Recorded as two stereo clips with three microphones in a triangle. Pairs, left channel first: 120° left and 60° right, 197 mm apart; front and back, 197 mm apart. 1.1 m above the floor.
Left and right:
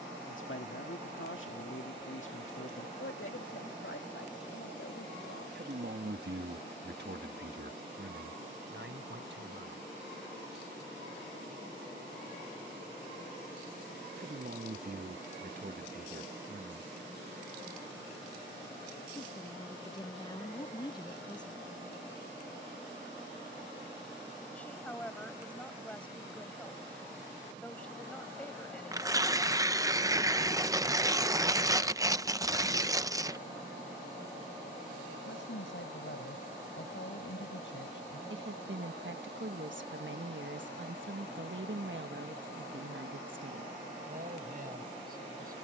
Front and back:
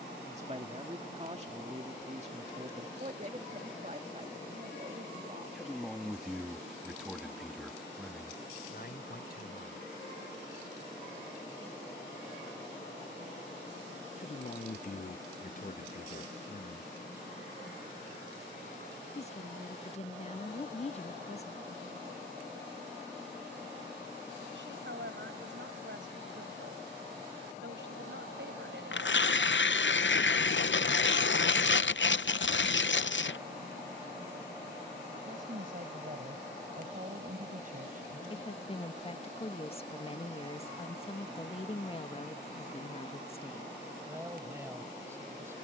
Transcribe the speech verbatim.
In spite of every precaution, the Navy policeman told them. "Head along with you," retorted Peter, grinning. nine point two nine. "Head along with you," retorted Peter, grinning. "He's getting out of the dim man. We won't need you at prison." She, however, was not blessed with good health, though she did not favor any. Passing inside the letter, I followed into the church. It has been in practical use for many years on some of the leading railroads of the United States. "Well, well," said Miss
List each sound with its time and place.
0.3 s a man speaking: 125° left
3.0 s a woman speaking: 130° left
5.5 s a man speaking: 90° right
8.7 s a man speaking: 35° right
14.2 s a man speaking: 35° right
19.1 s a woman speaking: 55° left
24.6 s a woman speaking: 155° right
28.9 s tearing paper: 10° left
35.3 s a woman speaking: 135° left
38.3 s a woman speaking: 60° right
44.0 s a man speaking: 105° right